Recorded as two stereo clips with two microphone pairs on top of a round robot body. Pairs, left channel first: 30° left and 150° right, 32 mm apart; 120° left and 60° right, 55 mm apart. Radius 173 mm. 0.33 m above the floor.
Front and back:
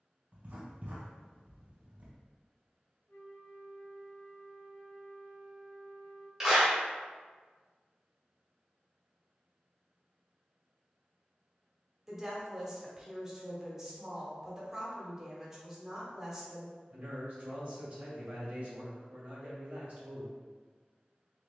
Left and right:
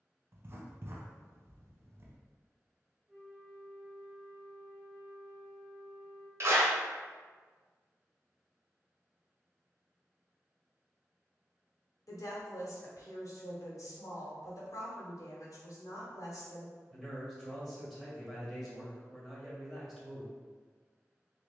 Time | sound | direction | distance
0.3 | writing | 110° right | 0.6 m
3.1 | a flute | 15° left | 0.9 m
6.4 | a clap | 70° right | 1.5 m
12.1 | a woman speaking | 130° left | 1.3 m
16.9 | a man speaking | 135° right | 2.0 m